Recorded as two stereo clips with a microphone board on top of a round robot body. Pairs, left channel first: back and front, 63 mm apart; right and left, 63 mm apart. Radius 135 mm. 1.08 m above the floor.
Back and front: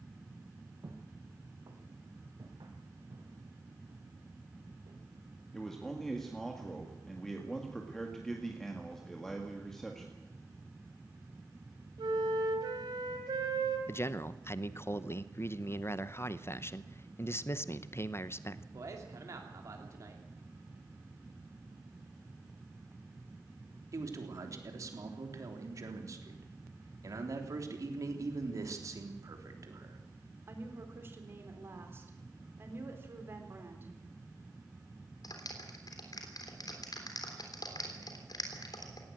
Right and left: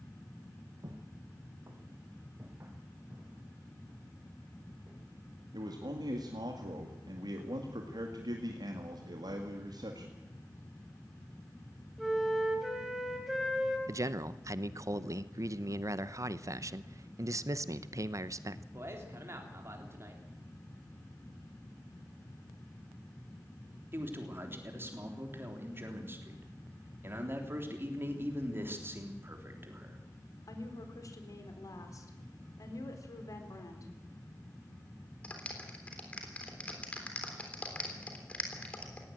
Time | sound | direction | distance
0.8 | footsteps | 55° left | 3 m
5.5 | a man speaking | 95° left | 2 m
12.0 | a flute | straight ahead | 2.5 m
13.9 | a man speaking | 130° left | 0.8 m
18.7 | a man speaking | 40° left | 2.5 m
23.9 | a man speaking | 35° left | 3.5 m
30.5 | a woman speaking | 55° right | 4 m
35.2 | a clap | 160° right | 3.5 m